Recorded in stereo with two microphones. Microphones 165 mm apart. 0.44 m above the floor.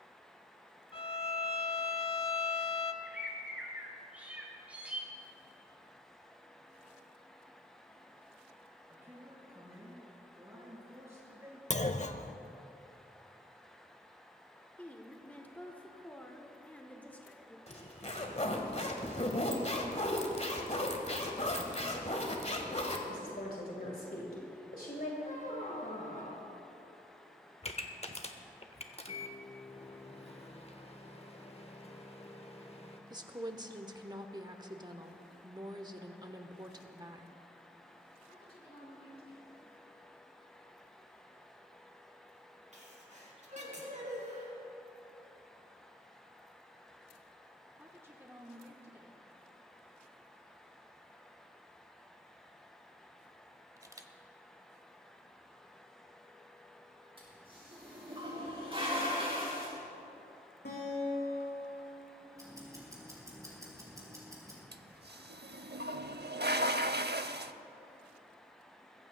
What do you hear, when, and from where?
0.9 s a violin: 35° left (ahead or behind), 0.6 m
3.0 s a bird: 10° right (ahead or behind), 2.5 m
8.9 s a man speaking: 15° right (ahead or behind), 5.5 m
11.7 s a clunk: 45° left (ahead or behind), 0.6 m
14.8 s a woman speaking: 10° left (ahead or behind), 1.2 m
17.7 s a zipper: 40° left (ahead or behind), 1.4 m
23.1 s a woman speaking: 60° left (ahead or behind), 2 m
25.2 s a squeak: 50° left (ahead or behind), 2.5 m
27.6 s a pop: 40° left (ahead or behind), 0.9 m
28.9 s a microwave: 40° left (ahead or behind), 0.8 m
33.1 s a woman speaking: 25° right (ahead or behind), 0.9 m
38.3 s a woman speaking: 35° left (ahead or behind), 4 m
42.7 s a sneeze: 45° right (ahead or behind), 3.5 m
47.8 s a woman speaking: 15° right (ahead or behind), 1.1 m
53.8 s a camera shutter: 20° right (ahead or behind), 0.8 m
57.2 s a toilet flushing: 35° right (ahead or behind), 5.5 m
60.6 s a guitar: 85° left, 5 m
62.4 s ticking: 20° right (ahead or behind), 3.5 m
64.7 s a toilet flushing: 85° right, 0.5 m